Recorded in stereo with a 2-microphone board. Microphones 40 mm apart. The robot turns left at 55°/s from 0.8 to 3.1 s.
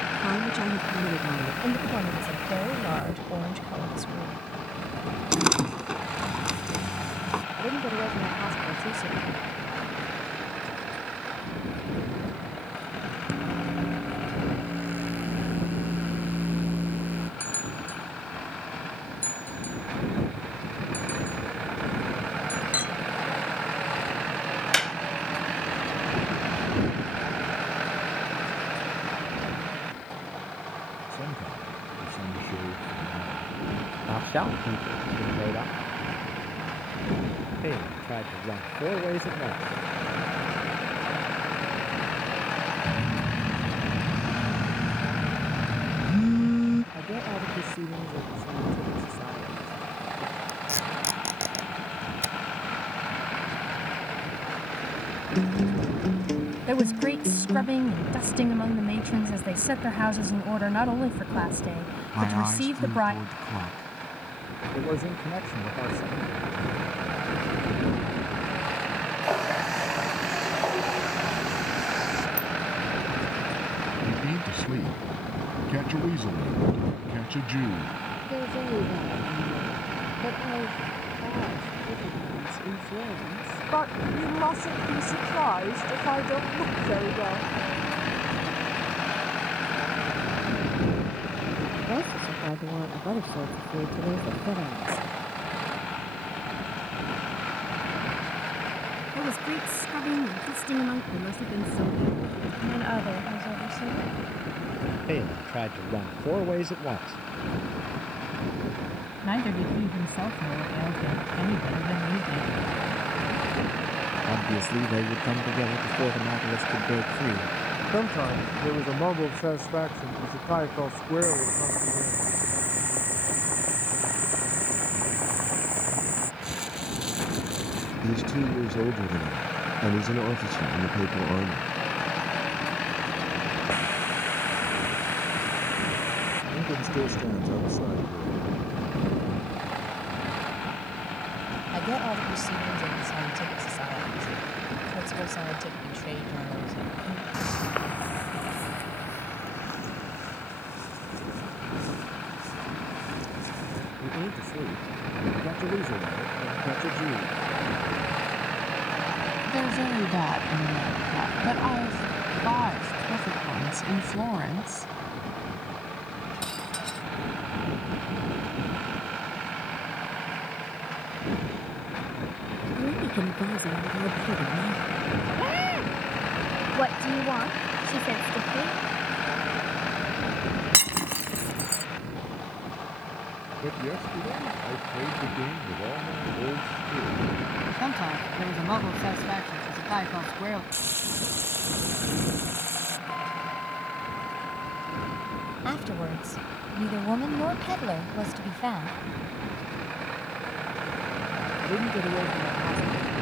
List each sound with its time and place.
0.2 s a woman speaking: 170° left; by 1.5 s 130° left
1.6 s a woman speaking: 15° left (ahead or behind); by 4.4 s 15° right (ahead or behind)
5.3 s a door slam: 25° right (ahead or behind)
7.6 s a woman speaking: 15° right (ahead or behind)
13.3 s a microwave: 55° right (ahead or behind)
17.4 s a bell: 60° left (ahead or behind)
22.7 s a clink: 45° right (ahead or behind)
24.7 s a clap: 10° left (ahead or behind)
31.1 s a man speaking: 65° left (ahead or behind)
34.1 s a man speaking: 50° right (ahead or behind)
37.6 s a man speaking: 55° left (ahead or behind)
42.9 s a phone buzzing: 20° left (ahead or behind)
46.9 s a woman speaking: 80° right
50.5 s tape being pulled: 80° right
55.4 s a guitar: 5° left (ahead or behind)
56.7 s a woman speaking: 45° right (ahead or behind)
62.1 s a man speaking: centre (ahead or behind)
64.7 s a man speaking: 75° left (ahead or behind)
69.2 s a running tap: 5° right (ahead or behind)
72.4 s a bicycle bell: 30° right (ahead or behind)
74.0 s a man speaking: 35° right (ahead or behind)
78.2 s a woman speaking: 25° right (ahead or behind)
83.7 s a woman speaking: 85° left
91.9 s a woman speaking: 50° right (ahead or behind)
94.9 s a clap: 65° right (ahead or behind)
99.2 s a woman speaking: 55° right (ahead or behind)
101.1 s a woman speaking: 70° left (ahead or behind)
102.6 s a woman speaking: 10° right (ahead or behind)
105.1 s a man speaking: 15° right (ahead or behind)
109.2 s a woman speaking: 45° left (ahead or behind)
114.3 s a man speaking: 75° right (ahead or behind)
117.9 s a man speaking: 60° left (ahead or behind)
121.2 s boiling: 50° right (ahead or behind)
126.4 s crumpling: 20° right (ahead or behind)
128.0 s a man speaking: 10° left (ahead or behind)
133.7 s a hiss: 70° left (ahead or behind)
136.5 s a man speaking: 80° left
141.7 s a woman speaking: 10° left (ahead or behind)
147.3 s footsteps: 10° left (ahead or behind); by 153.9 s 85° left
154.0 s a man speaking: 80° right
159.5 s a woman speaking: 5° right (ahead or behind)
166.4 s dishes clattering: 20° left (ahead or behind)
172.8 s a woman speaking: 50° left (ahead or behind)
175.4 s a scream: 45° right (ahead or behind)
176.7 s a woman speaking: 35° left (ahead or behind)
180.7 s breaking glass: 60° right (ahead or behind)
183.6 s a man speaking: 15° right (ahead or behind)
187.8 s a man speaking: 35° right (ahead or behind)
190.7 s frying: 80° right
193.1 s a trumpet: 25° left (ahead or behind)
195.7 s a woman speaking: 5° left (ahead or behind)
201.6 s a woman speaking: 60° right (ahead or behind)